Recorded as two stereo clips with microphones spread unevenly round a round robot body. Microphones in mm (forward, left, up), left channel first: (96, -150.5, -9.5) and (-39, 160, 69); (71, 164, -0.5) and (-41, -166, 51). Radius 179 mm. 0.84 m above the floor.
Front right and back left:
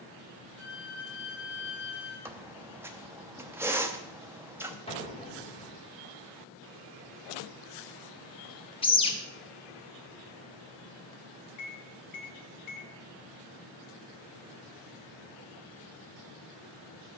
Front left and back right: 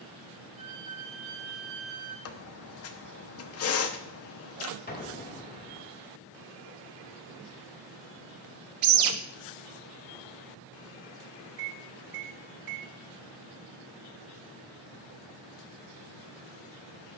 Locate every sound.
0.6 s a violin: 35° right, 3.5 m
2.2 s a squeak: 25° left, 0.9 m
4.9 s an explosion: 5° left, 2.0 m
8.8 s a bird: 130° right, 1.1 m
11.6 s a microwave: 75° right, 1.5 m